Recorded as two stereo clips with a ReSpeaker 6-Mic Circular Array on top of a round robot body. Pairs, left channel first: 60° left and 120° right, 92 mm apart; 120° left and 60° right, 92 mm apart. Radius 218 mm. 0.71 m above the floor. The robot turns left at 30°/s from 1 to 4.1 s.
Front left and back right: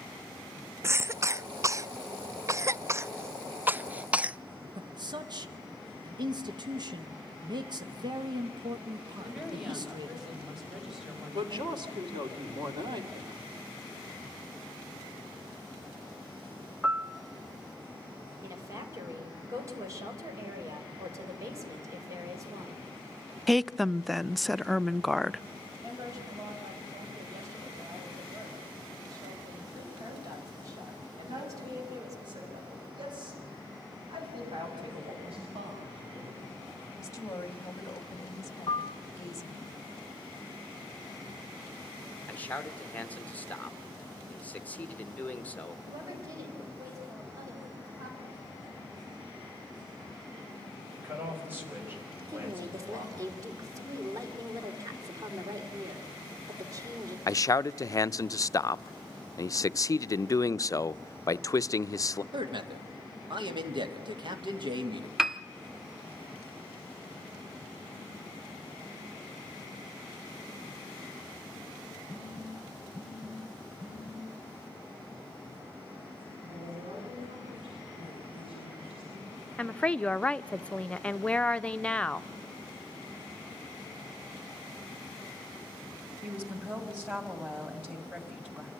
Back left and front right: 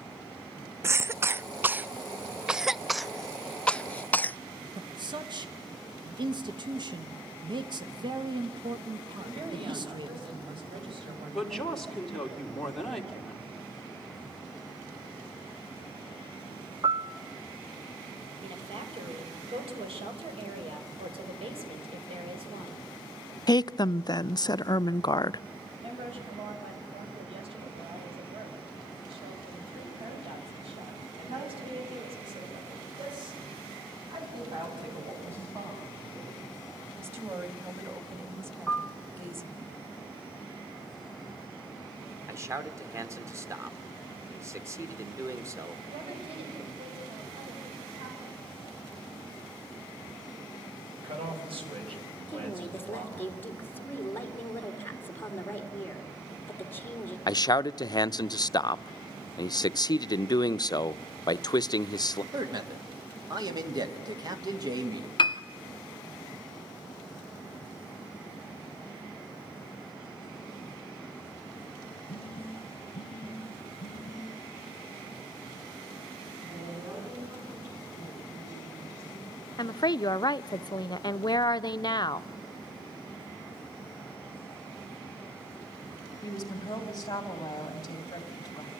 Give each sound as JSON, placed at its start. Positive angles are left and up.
{"t": 0.8, "sound": "a cough", "azimuth_deg": -90, "distance_m": 0.5}
{"t": 4.8, "sound": "a man speaking", "azimuth_deg": -90, "distance_m": 1.4}
{"t": 9.2, "sound": "a woman speaking", "azimuth_deg": -35, "distance_m": 5.0}
{"t": 11.3, "sound": "a woman speaking", "azimuth_deg": -155, "distance_m": 3.0}
{"t": 16.8, "sound": "a piano", "azimuth_deg": -25, "distance_m": 1.2}
{"t": 18.4, "sound": "a woman speaking", "azimuth_deg": -65, "distance_m": 4.0}
{"t": 23.5, "sound": "a woman speaking", "azimuth_deg": 150, "distance_m": 0.5}
{"t": 25.8, "sound": "a woman speaking", "azimuth_deg": -65, "distance_m": 6.0}
{"t": 31.2, "sound": "a man speaking", "azimuth_deg": -85, "distance_m": 8.0}
{"t": 35.2, "sound": "a man speaking", "azimuth_deg": -125, "distance_m": 6.0}
{"t": 37.0, "sound": "a woman speaking", "azimuth_deg": 5, "distance_m": 1.7}
{"t": 38.7, "sound": "a piano", "azimuth_deg": 45, "distance_m": 0.7}
{"t": 42.3, "sound": "a man speaking", "azimuth_deg": -10, "distance_m": 1.6}
{"t": 45.9, "sound": "a woman speaking", "azimuth_deg": -65, "distance_m": 4.5}
{"t": 51.0, "sound": "a man speaking", "azimuth_deg": -50, "distance_m": 6.0}
{"t": 52.3, "sound": "a woman speaking", "azimuth_deg": -170, "distance_m": 2.5}
{"t": 57.3, "sound": "a man speaking", "azimuth_deg": 100, "distance_m": 0.6}
{"t": 62.3, "sound": "a man speaking", "azimuth_deg": -100, "distance_m": 2.5}
{"t": 65.2, "sound": "a piano", "azimuth_deg": 155, "distance_m": 0.5}
{"t": 72.1, "sound": "a phone buzzing", "azimuth_deg": 160, "distance_m": 1.9}
{"t": 76.4, "sound": "a woman speaking", "azimuth_deg": -110, "distance_m": 9.0}
{"t": 79.6, "sound": "a woman speaking", "azimuth_deg": 135, "distance_m": 0.7}
{"t": 86.2, "sound": "a woman speaking", "azimuth_deg": 170, "distance_m": 2.5}